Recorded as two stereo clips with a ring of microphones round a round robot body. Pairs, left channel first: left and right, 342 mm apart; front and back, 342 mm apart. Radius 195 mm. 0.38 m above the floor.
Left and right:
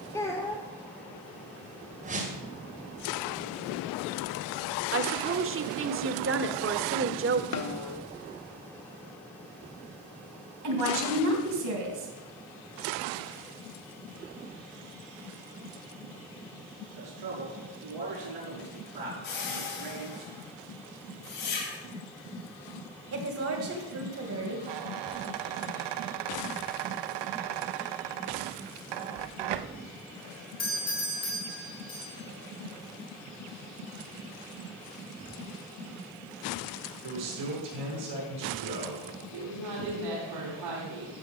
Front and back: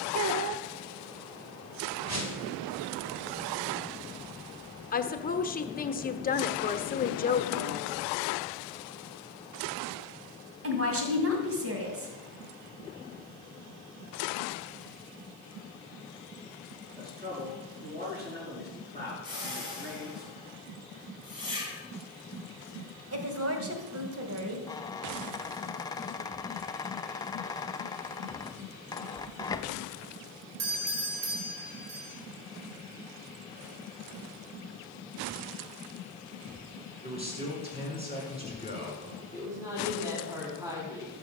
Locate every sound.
0.1 s a child speaking: 170° left, 0.7 m
2.0 s a whoosh: 155° right, 2 m
4.9 s a woman speaking: 55° right, 1.2 m
7.5 s a snare drum: 45° left, 1.0 m
10.6 s a woman speaking: 130° right, 2.5 m
17.0 s a man speaking: 120° right, 6 m
19.2 s a whoosh: 105° left, 3 m
23.1 s a woman speaking: 135° right, 2.5 m
24.7 s a squeak: 80° right, 0.6 m
30.6 s a doorbell: 155° left, 3 m
37.0 s a man speaking: 110° right, 5 m
39.3 s a woman speaking: 100° right, 3 m